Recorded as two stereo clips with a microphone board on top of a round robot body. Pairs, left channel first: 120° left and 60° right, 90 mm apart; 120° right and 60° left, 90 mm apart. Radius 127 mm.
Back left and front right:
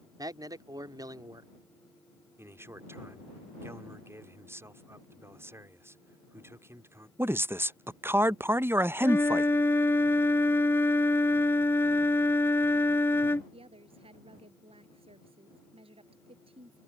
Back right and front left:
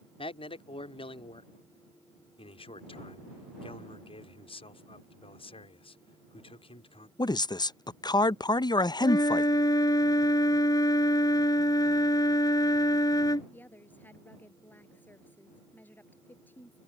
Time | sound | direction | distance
0.2 | a man speaking | 105° right | ?
2.4 | a man speaking | 120° right | ?
7.2 | a man speaking | 115° right | ?
9.0 | a flute | 170° right | ?
13.5 | a woman speaking | 50° right | ?